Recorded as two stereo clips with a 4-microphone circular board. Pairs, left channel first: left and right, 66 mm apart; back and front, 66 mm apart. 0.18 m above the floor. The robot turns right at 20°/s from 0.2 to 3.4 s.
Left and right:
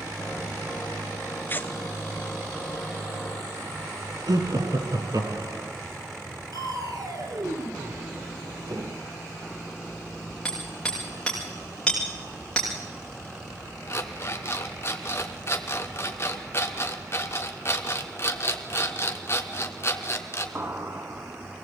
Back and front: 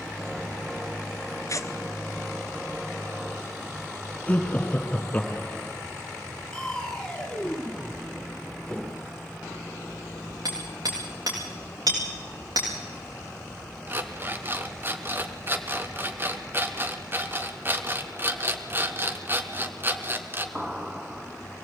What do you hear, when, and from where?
1.5 s tearing paper: 150° left, 1.2 m; by 1.7 s 155° left, 1.2 m
4.3 s laughter: 110° right, 4.5 m
6.5 s crushing: 95° right, 5 m
10.4 s hammering: 10° left, 7 m
13.9 s an alarm clock: 50° left, 1.4 m
20.6 s an explosion: 70° right, 2.0 m